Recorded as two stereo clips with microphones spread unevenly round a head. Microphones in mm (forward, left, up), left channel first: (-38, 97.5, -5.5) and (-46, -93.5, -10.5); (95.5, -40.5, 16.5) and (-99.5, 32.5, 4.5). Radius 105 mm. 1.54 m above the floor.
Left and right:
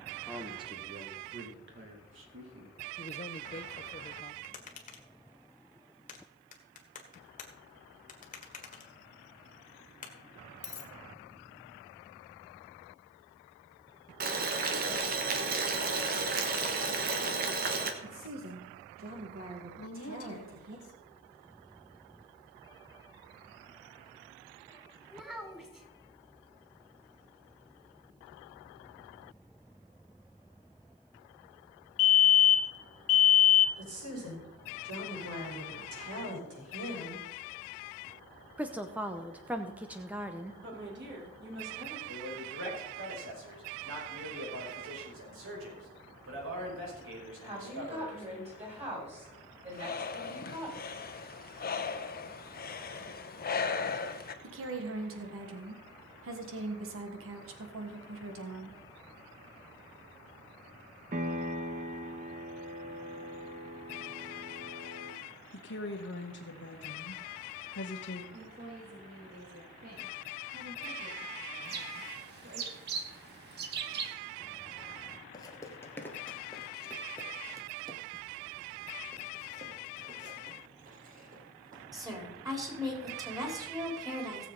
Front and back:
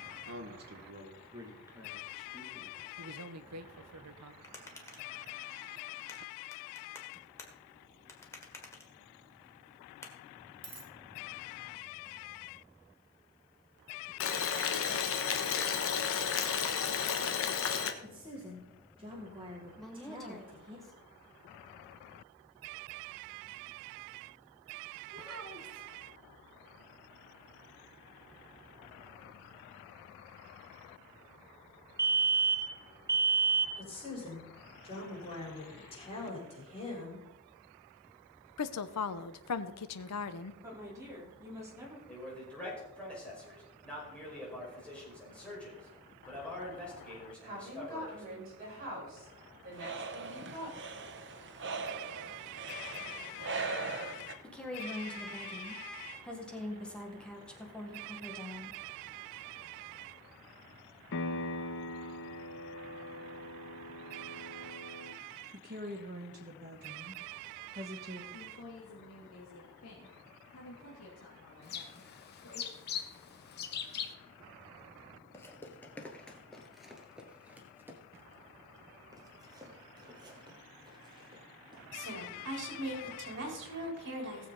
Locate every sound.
0.3 s a man speaking: 170° right, 2.0 m; by 2.8 s 105° right, 3.5 m
3.0 s a man speaking: 145° left, 0.9 m
4.4 s tapping: 50° left, 1.7 m
10.6 s a dropped coin: 95° left, 1.8 m
14.2 s boiling: 40° right, 1.3 m
18.0 s a woman speaking: 135° right, 1.9 m
19.8 s a woman speaking: 70° left, 2.5 m
25.1 s a child speaking: straight behind, 3.5 m
32.0 s a fire alarm: 85° left, 2.5 m
33.8 s a woman speaking: 85° right, 5.5 m
38.6 s a woman speaking: 10° right, 0.9 m
40.6 s a woman speaking: 125° right, 4 m
42.1 s a man speaking: 105° right, 5.5 m
47.4 s a woman speaking: 150° right, 8 m
49.7 s breathing: 125° left, 0.9 m
54.4 s a woman speaking: 105° right, 1.6 m
61.1 s a piano: 40° right, 1.1 m
65.5 s a woman speaking: 105° left, 1.3 m
68.3 s a woman speaking: 40° right, 3 m
71.6 s a bird: 55° right, 1.1 m
75.3 s footsteps: 40° left, 1.7 m; by 81.8 s 130° right, 3 m
81.9 s a woman speaking: 165° right, 4 m